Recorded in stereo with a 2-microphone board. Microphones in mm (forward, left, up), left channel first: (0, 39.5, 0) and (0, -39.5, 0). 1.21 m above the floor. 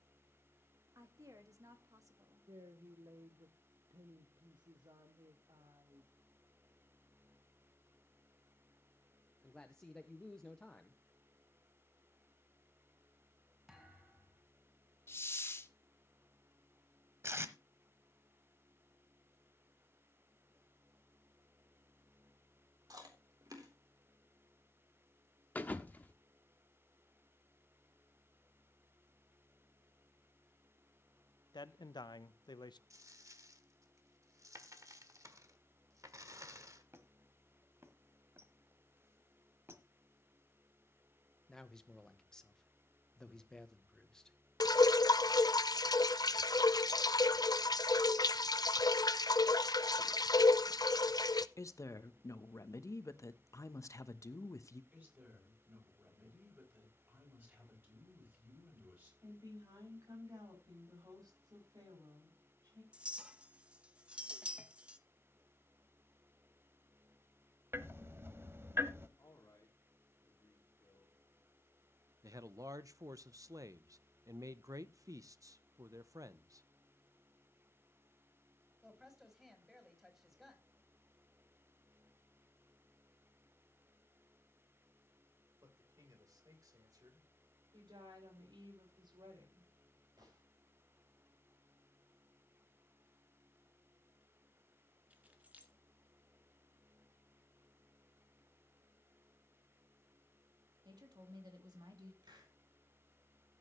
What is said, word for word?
I fear it is not possible. There he laid the penny pieces on his eyes. I'm glad to see that you lose no time. Dead and dying, they lay... Now he's more like himself, though he's badly bruised. Is there no remedy but that I must have ado with you? Is there no remedy but that I must have ado with you and yours? And behind come galloping the hosts of Pharaoh. All right, agreed Phil. They had a large force of slaves and made great feasts for their friends. Though Presto's hand barely touched his gun. But the king of the snakes answered, he died on the eve of his wedding. Nature told me that it was my duty.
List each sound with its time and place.
0.9 s a woman speaking: 50° right (ahead or behind), 1.9 m
2.5 s a woman speaking: 80° right, 1.1 m
9.4 s a man speaking: 10° left (ahead or behind), 1.0 m
13.7 s a thud: 10° right (ahead or behind), 5 m
15.1 s a hiss: 35° left (ahead or behind), 0.8 m
17.2 s tape being pulled: 40° right (ahead or behind), 1.2 m
22.9 s chewing: 60° right (ahead or behind), 3.5 m
25.6 s a thud: 20° left (ahead or behind), 1.1 m
31.5 s a man speaking: 75° left (ahead or behind), 0.8 m
32.9 s a dropped coin: 50° right (ahead or behind), 1.4 m
36.9 s a squeak: 35° right (ahead or behind), 1.5 m
41.5 s a man speaking: 10° left (ahead or behind), 1.4 m
44.6 s dripping: 65° left (ahead or behind), 0.6 m
51.6 s a woman speaking: 45° left (ahead or behind), 1.0 m
54.9 s a woman speaking: 25° right (ahead or behind), 8 m
59.2 s a woman speaking: 55° right (ahead or behind), 7.5 m
62.9 s a clink: 15° right (ahead or behind), 0.8 m
67.7 s ticking: 35° right (ahead or behind), 1.2 m
69.2 s a man speaking: 45° left (ahead or behind), 3 m
72.2 s a man speaking: 50° right (ahead or behind), 0.8 m
78.8 s a woman speaking: 5° right (ahead or behind), 4.5 m
85.6 s a man speaking: 55° right (ahead or behind), 4 m
87.7 s a woman speaking: 85° right, 6 m
90.2 s a gunshot: 60° right (ahead or behind), 8.5 m
95.1 s keys jangling: 20° right (ahead or behind), 1.8 m
100.8 s a woman speaking: 70° right (ahead or behind), 3 m
102.2 s a hiss: 90° right, 4 m